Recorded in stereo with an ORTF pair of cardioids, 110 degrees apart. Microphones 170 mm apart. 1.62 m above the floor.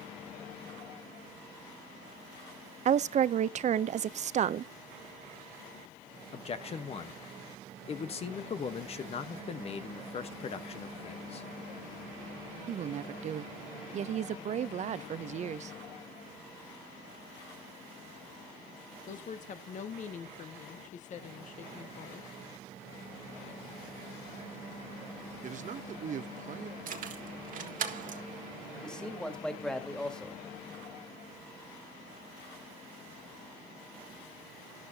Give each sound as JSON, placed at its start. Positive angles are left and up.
{"t": 2.9, "sound": "a woman speaking", "azimuth_deg": -45, "distance_m": 0.6}
{"t": 6.3, "sound": "a man speaking", "azimuth_deg": 35, "distance_m": 1.0}
{"t": 12.7, "sound": "a woman speaking", "azimuth_deg": -45, "distance_m": 0.5}
{"t": 19.1, "sound": "a woman speaking", "azimuth_deg": 45, "distance_m": 1.6}
{"t": 25.4, "sound": "a man speaking", "azimuth_deg": -45, "distance_m": 1.0}
{"t": 26.9, "sound": "keys jangling", "azimuth_deg": -55, "distance_m": 1.7}
{"t": 28.7, "sound": "a man speaking", "azimuth_deg": 5, "distance_m": 2.5}